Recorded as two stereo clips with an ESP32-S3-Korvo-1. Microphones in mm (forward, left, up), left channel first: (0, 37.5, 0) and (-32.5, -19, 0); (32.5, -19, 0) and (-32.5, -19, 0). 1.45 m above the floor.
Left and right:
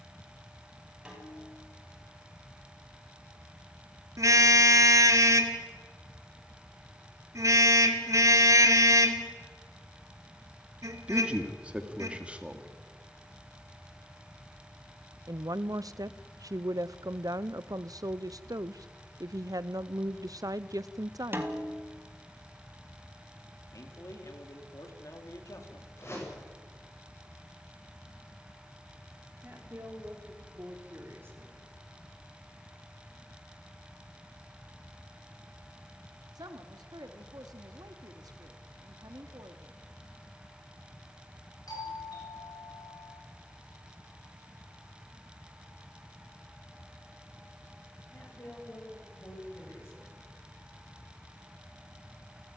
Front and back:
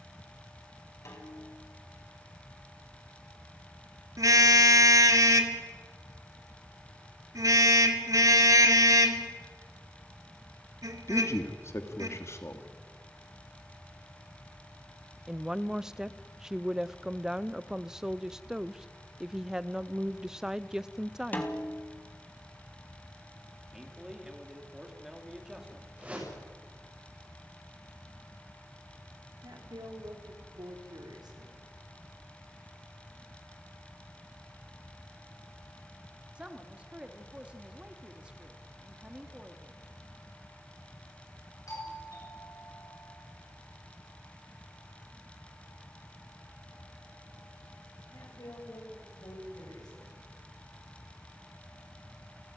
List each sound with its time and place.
1.1 s a snare drum: 40° right, 7.5 m
4.2 s a car horn: 150° right, 2 m
11.1 s a man speaking: 45° right, 2.5 m
15.3 s a woman speaking: 100° right, 0.6 m
21.3 s a snare drum: 65° right, 2.5 m
23.7 s a man speaking: 100° left, 3 m
26.0 s a whoosh: 110° left, 8.5 m
29.4 s a woman speaking: 175° right, 4 m
36.4 s a woman speaking: 105° right, 2.5 m
41.7 s a doorbell: 35° left, 8 m
48.1 s a woman speaking: 10° left, 9.5 m